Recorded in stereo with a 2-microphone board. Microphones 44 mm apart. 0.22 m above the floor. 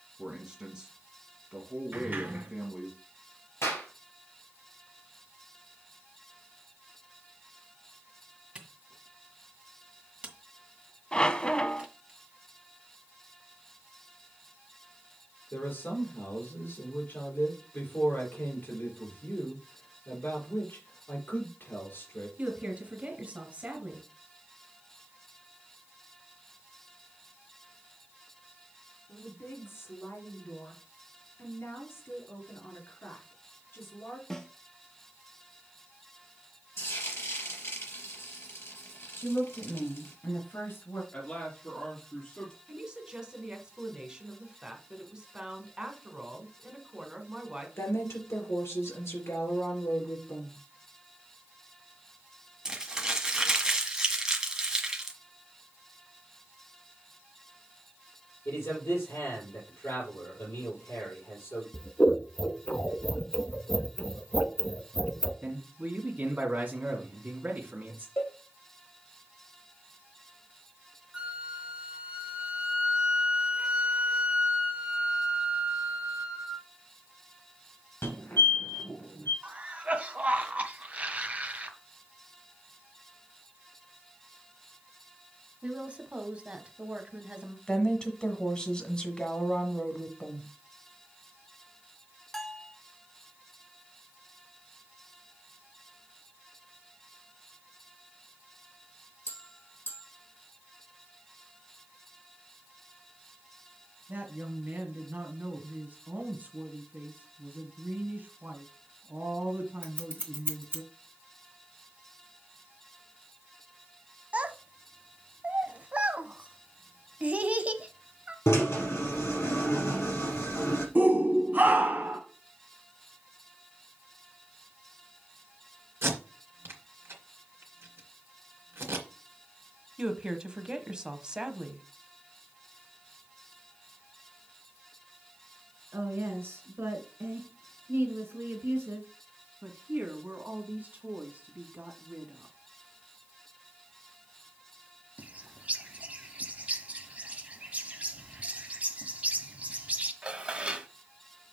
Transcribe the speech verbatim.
for instance, the whole way in the family There are some houses in which I lived before I came to live with you, about which I could tell straight. You appear to forget yourself, sadly. There's a big sliding door, and now stood open on a crack, just large. She looked at me, and the first word... At last, her arms grew so... Can you suggest any explanation of the fact that it was found, after all, in a corner of my wife? Then they took their horses, and Sir Galeron rode with them. It is of this hand that the traveller of Emile Carey has so... Then, will you begin by rising early and being ready for me at... We will suppose that the workman has a... Then they took their horses, and Sir Galeron rode with them. That young man did not know his own swarthy face was a greenish white all the time those Indians were... You appear to forget yourself, sadly. Oh, yes, but eh, needlessly abusive. But here were all these toys to be got rid of.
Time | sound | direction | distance
0.2 | a man speaking | 10° right (ahead or behind) | 1.4 m
1.9 | a sliding door | 45° right (ahead or behind) | 2 m
3.6 | a clap | 75° left (ahead or behind) | 3.5 m
8.6 | a camera shutter | 25° right (ahead or behind) | 1.9 m
11.1 | a squeak | 20° left (ahead or behind) | 0.5 m
15.5 | a man speaking | 50° left (ahead or behind) | 4 m
22.4 | a woman speaking | 35° right (ahead or behind) | 2.5 m
29.1 | a woman speaking | 60° left (ahead or behind) | 3.5 m
34.3 | a snare drum | 10° left (ahead or behind) | 0.9 m
36.8 | frying | 65° left (ahead or behind) | 5 m
39.2 | a woman speaking | 65° left (ahead or behind) | 2.5 m
41.1 | a man speaking | 35° left (ahead or behind) | 2.5 m
42.7 | a woman speaking | 20° right (ahead or behind) | 2 m
47.8 | a woman speaking | 70° left (ahead or behind) | 3.5 m
52.6 | crumpling | 15° right (ahead or behind) | 1.4 m
58.5 | a man speaking | 65° left (ahead or behind) | 4.5 m
61.7 | scissors | 40° left (ahead or behind) | 1.0 m
65.4 | a man speaking | 30° right (ahead or behind) | 1.9 m
68.2 | a cowbell | 45° left (ahead or behind) | 3 m
71.1 | a flute | 25° right (ahead or behind) | 1.5 m
78.0 | a fire alarm | 55° left (ahead or behind) | 3.5 m
79.4 | a cough | 35° right (ahead or behind) | 1.5 m
85.6 | a woman speaking | 25° right (ahead or behind) | 1.2 m
87.7 | a woman speaking | 20° left (ahead or behind) | 1.8 m
92.3 | a bell | 5° left (ahead or behind) | 0.9 m
99.3 | a bell | 55° left (ahead or behind) | 3 m
104.1 | a woman speaking | 40° right (ahead or behind) | 1.9 m
109.8 | scissors | 50° right (ahead or behind) | 2.5 m
114.3 | a child speaking | 30° right (ahead or behind) | 0.8 m
118.5 | a drill | 75° left (ahead or behind) | 4 m
121.0 | a shout | 40° right (ahead or behind) | 1.7 m
126.0 | tape being pulled | 60° right (ahead or behind) | 2.5 m
130.0 | a woman speaking | 20° right (ahead or behind) | 1.0 m
135.9 | a woman speaking | 60° right (ahead or behind) | 2.5 m
139.6 | a woman speaking | 40° right (ahead or behind) | 2 m
145.2 | a bird | 35° right (ahead or behind) | 0.9 m
150.2 | dishes clattering | 25° right (ahead or behind) | 0.7 m